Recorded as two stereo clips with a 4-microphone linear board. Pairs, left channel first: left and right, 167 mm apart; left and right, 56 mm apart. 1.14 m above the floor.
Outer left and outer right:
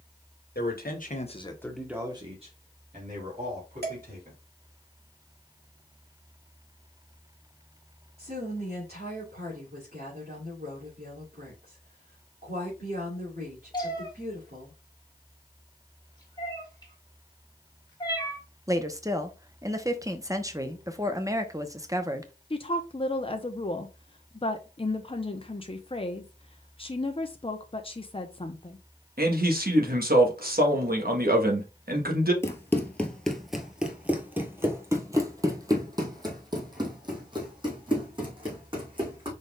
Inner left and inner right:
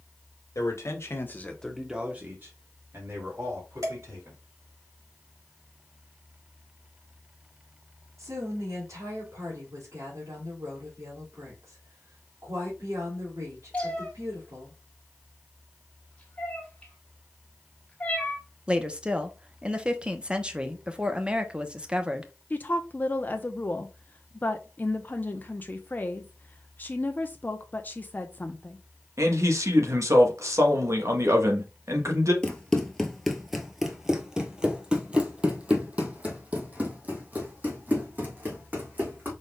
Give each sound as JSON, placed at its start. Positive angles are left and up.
{"t": 0.6, "sound": "a man speaking", "side_deg": 70, "distance_m": 1.6}
{"t": 3.8, "sound": "dishes clattering", "side_deg": -75, "distance_m": 1.8}
{"t": 8.2, "sound": "a woman speaking", "side_deg": -70, "distance_m": 2.5}
{"t": 13.7, "sound": "a cat meowing", "side_deg": 25, "distance_m": 1.3}
{"t": 18.7, "sound": "a woman speaking", "side_deg": -20, "distance_m": 0.7}
{"t": 22.5, "sound": "a woman speaking", "side_deg": 35, "distance_m": 0.6}
{"t": 29.2, "sound": "a man speaking", "side_deg": -65, "distance_m": 1.1}
{"t": 32.4, "sound": "running footsteps", "side_deg": 15, "distance_m": 1.1}